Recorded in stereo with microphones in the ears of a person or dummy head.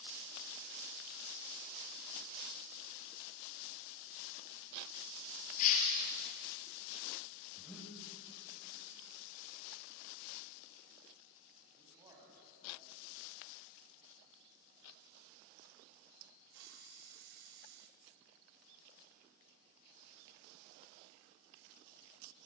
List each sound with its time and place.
5.6 s breaking glass: 50° left (ahead or behind), 4 m
7.6 s breathing: 5° left (ahead or behind), 5 m
11.8 s a man speaking: 20° right (ahead or behind), 7.5 m
16.5 s a hiss: 65° right (ahead or behind), 1.9 m